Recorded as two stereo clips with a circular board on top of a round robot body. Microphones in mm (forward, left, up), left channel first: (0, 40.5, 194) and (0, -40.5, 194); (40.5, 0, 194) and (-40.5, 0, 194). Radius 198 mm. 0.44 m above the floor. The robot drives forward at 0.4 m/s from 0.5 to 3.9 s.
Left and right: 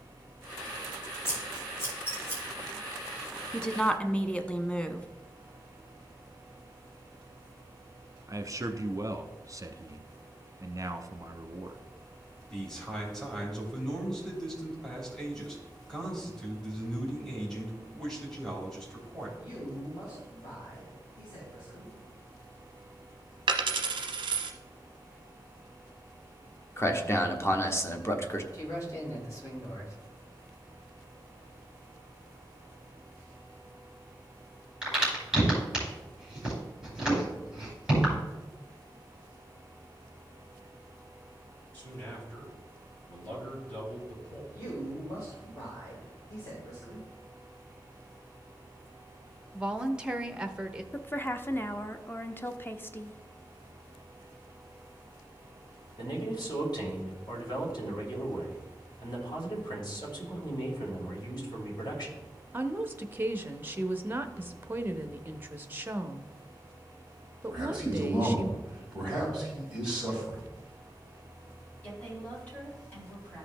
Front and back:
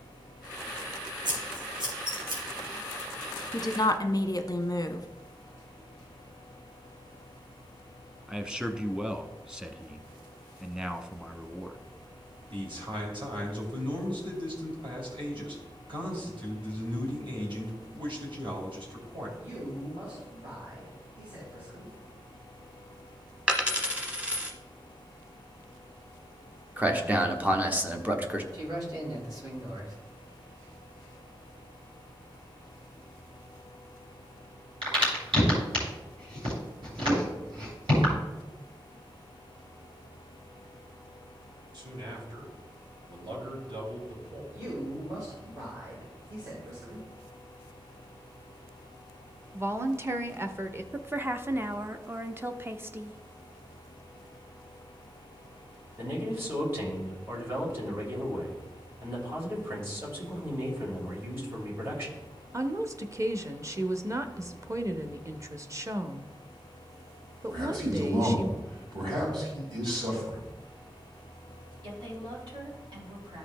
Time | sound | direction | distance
1.2 | scissors | 145° left | 2.5 m
3.5 | a woman speaking | 15° left | 1.0 m
8.3 | a man speaking | 105° right | 1.1 m
12.5 | a man speaking | 175° left | 3 m
19.4 | a man speaking | 120° left | 4 m
23.5 | a dropped coin | 105° right | 0.6 m
26.8 | a man speaking | 120° left | 1.3 m
28.5 | a man speaking | 135° left | 4 m
34.8 | a crack | 175° right | 4 m
41.7 | a man speaking | 155° left | 4 m
44.5 | a man speaking | 130° left | 3 m
49.5 | a woman speaking | 160° right | 1.0 m
50.9 | a woman speaking | 135° left | 0.9 m
56.0 | a man speaking | 120° left | 3 m
62.5 | a woman speaking | 145° right | 1.0 m
67.5 | a man speaking | straight behind | 4 m
71.8 | a woman speaking | 160° left | 3.5 m